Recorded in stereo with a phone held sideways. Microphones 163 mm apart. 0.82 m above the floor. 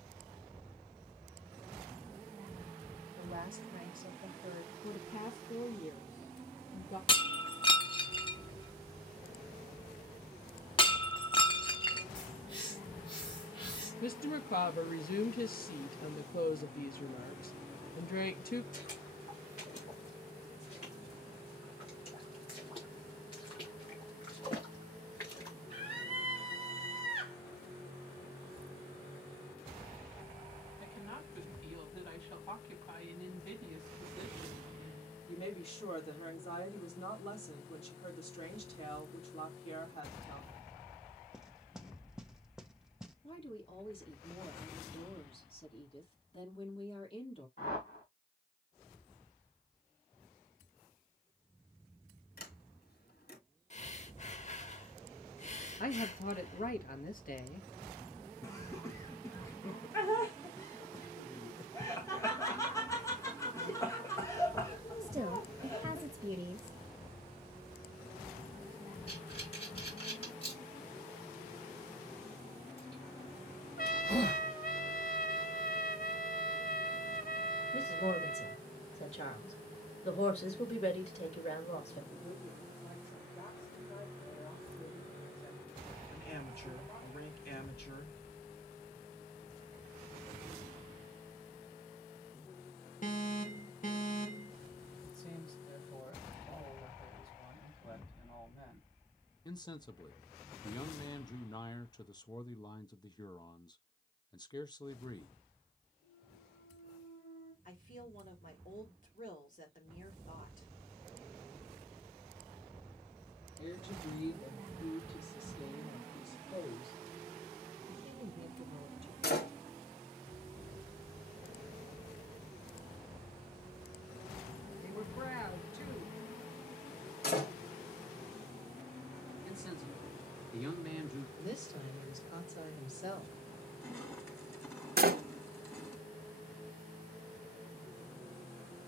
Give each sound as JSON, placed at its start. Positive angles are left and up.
{"t": 3.2, "sound": "a woman speaking", "side_deg": -55, "distance_m": 1.4}
{"t": 4.8, "sound": "a woman speaking", "side_deg": 50, "distance_m": 1.2}
{"t": 7.1, "sound": "breaking glass", "side_deg": 30, "distance_m": 0.6}
{"t": 12.2, "sound": "a bird", "side_deg": 25, "distance_m": 3.5}
{"t": 14.0, "sound": "a woman speaking", "side_deg": 60, "distance_m": 0.7}
{"t": 18.7, "sound": "footsteps", "side_deg": 50, "distance_m": 2.5}
{"t": 25.7, "sound": "a scream", "side_deg": 30, "distance_m": 3.5}
{"t": 30.8, "sound": "a woman speaking", "side_deg": 25, "distance_m": 4.5}
{"t": 35.3, "sound": "a woman speaking", "side_deg": 35, "distance_m": 2.5}
{"t": 41.3, "sound": "knocking", "side_deg": -5, "distance_m": 0.7}
{"t": 43.2, "sound": "a woman speaking", "side_deg": 30, "distance_m": 2.0}
{"t": 47.6, "sound": "a whoosh", "side_deg": 55, "distance_m": 2.5}
{"t": 52.4, "sound": "a sliding door", "side_deg": 65, "distance_m": 1.7}
{"t": 53.7, "sound": "breathing", "side_deg": 45, "distance_m": 0.7}
{"t": 55.8, "sound": "a man speaking", "side_deg": 55, "distance_m": 1.0}
{"t": 58.4, "sound": "laughter", "side_deg": 20, "distance_m": 1.0}
{"t": 65.0, "sound": "a woman speaking", "side_deg": -20, "distance_m": 0.7}
{"t": 69.1, "sound": "breathing", "side_deg": 35, "distance_m": 3.0}
{"t": 73.8, "sound": "a trumpet", "side_deg": 60, "distance_m": 1.0}
{"t": 77.7, "sound": "a woman speaking", "side_deg": 40, "distance_m": 2.5}
{"t": 82.1, "sound": "a woman speaking", "side_deg": 20, "distance_m": 3.0}
{"t": 86.1, "sound": "a man speaking", "side_deg": 70, "distance_m": 1.8}
{"t": 93.0, "sound": "an alarm", "side_deg": 50, "distance_m": 1.6}
{"t": 95.0, "sound": "a man speaking", "side_deg": 25, "distance_m": 5.0}
{"t": 99.5, "sound": "a man speaking", "side_deg": 25, "distance_m": 0.6}
{"t": 106.0, "sound": "a clunk", "side_deg": 40, "distance_m": 2.5}
{"t": 107.7, "sound": "a woman speaking", "side_deg": 50, "distance_m": 2.0}
{"t": 113.6, "sound": "a woman speaking", "side_deg": 35, "distance_m": 2.5}
{"t": 117.9, "sound": "a woman speaking", "side_deg": -35, "distance_m": 0.8}
{"t": 119.2, "sound": "a door slam", "side_deg": 70, "distance_m": 1.2}
{"t": 124.7, "sound": "a woman speaking", "side_deg": 20, "distance_m": 4.5}
{"t": 127.2, "sound": "a door slam", "side_deg": 70, "distance_m": 1.5}
{"t": 129.4, "sound": "a man speaking", "side_deg": -5, "distance_m": 2.0}
{"t": 131.4, "sound": "a woman speaking", "side_deg": 45, "distance_m": 2.5}
{"t": 133.5, "sound": "crushing", "side_deg": 15, "distance_m": 1.3}
{"t": 135.0, "sound": "a door slam", "side_deg": -65, "distance_m": 0.5}